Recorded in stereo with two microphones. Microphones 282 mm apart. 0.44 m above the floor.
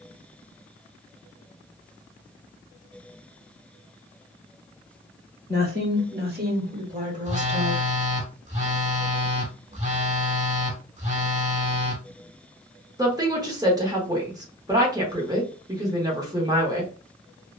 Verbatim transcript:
Nothing, nothing, replied Rostov. Something which is said to have wings, but I can't prove it, because they never flew my way.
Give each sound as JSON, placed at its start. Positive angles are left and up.
{"t": 5.5, "sound": "a woman speaking", "side_deg": -35, "distance_m": 1.1}
{"t": 7.2, "sound": "a phone buzzing", "side_deg": -25, "distance_m": 0.7}
{"t": 13.0, "sound": "a woman speaking", "side_deg": -15, "distance_m": 0.8}